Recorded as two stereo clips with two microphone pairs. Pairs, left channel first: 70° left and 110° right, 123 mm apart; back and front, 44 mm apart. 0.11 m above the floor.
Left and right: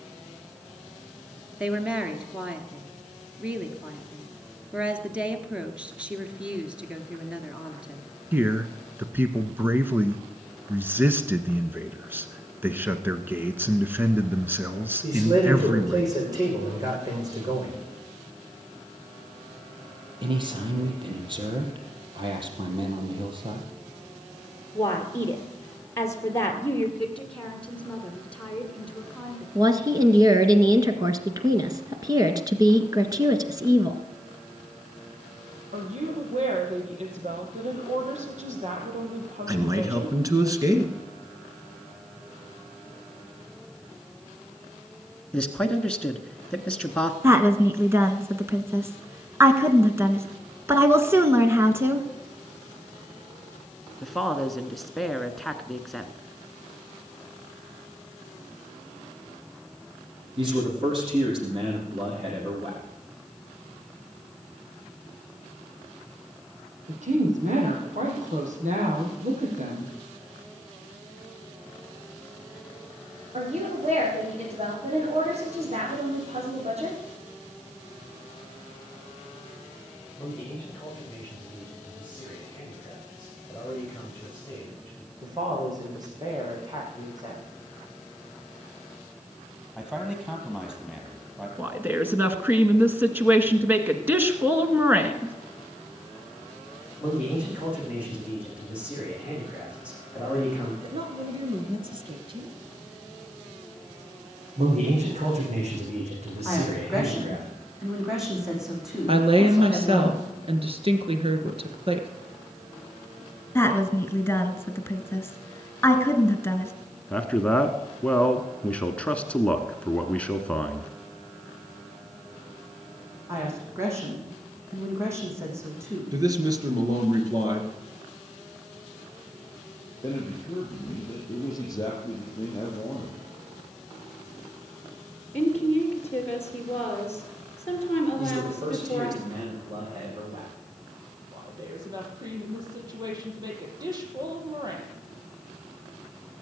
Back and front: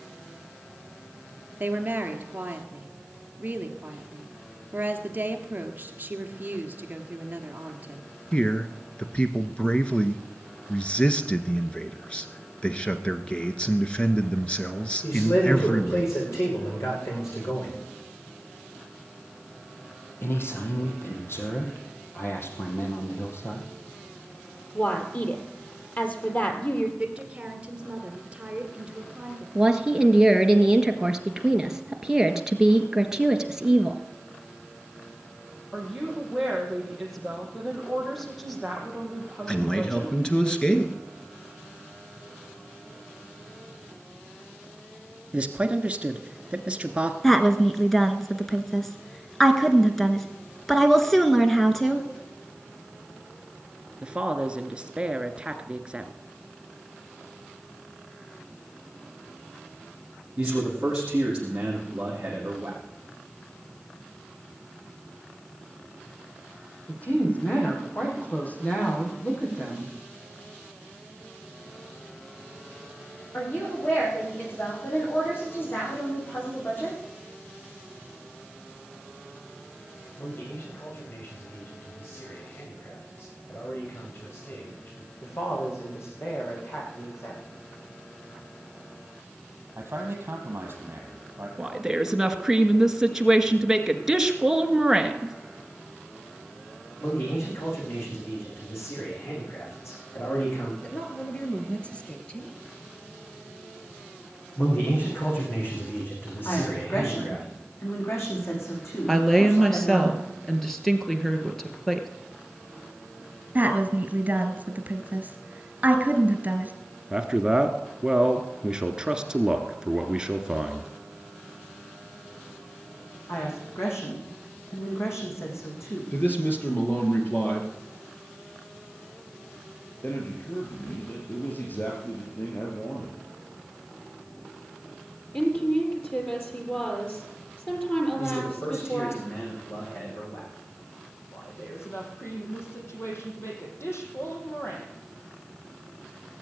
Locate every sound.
1.6 s a woman speaking: 30° right, 1.6 m
8.3 s a man speaking: 160° right, 1.1 m
15.0 s a man speaking: 170° right, 9 m
20.2 s a man speaking: 160° right, 3 m
24.8 s a woman speaking: 135° left, 2.5 m
27.0 s a woman speaking: 5° left, 1.7 m
29.6 s a woman speaking: 70° right, 1.4 m
35.7 s a woman speaking: 90° right, 4 m
39.5 s a man speaking: 130° right, 1.6 m
45.3 s a man speaking: 5° right, 1.1 m
47.2 s a woman speaking: 100° right, 1.1 m
54.0 s a woman speaking: 20° right, 1.1 m
60.4 s a man speaking: 65° right, 4.5 m
66.9 s a woman speaking: 125° right, 5 m
73.3 s a woman speaking: 145° right, 5 m
80.2 s a man speaking: 150° left, 9.5 m
85.2 s a woman speaking: 170° right, 7 m
89.8 s a man speaking: 25° right, 3 m
91.6 s a woman speaking: 60° right, 1.3 m
97.0 s a man speaking: 170° left, 8 m
100.8 s a woman speaking: 130° right, 2 m
104.6 s a man speaking: 145° right, 6 m
106.5 s a woman speaking: 165° left, 7.5 m
109.1 s a woman speaking: 95° right, 1.8 m
113.5 s a woman speaking: 10° left, 1.8 m
117.1 s a man speaking: 5° left, 1.2 m
123.3 s a woman speaking: straight behind, 6 m
126.1 s a man speaking: 160° right, 2.5 m
130.0 s a man speaking: 135° left, 6 m
135.3 s a woman speaking: 140° left, 2.5 m
138.2 s a man speaking: 170° right, 6 m
141.3 s a woman speaking: 165° right, 4.5 m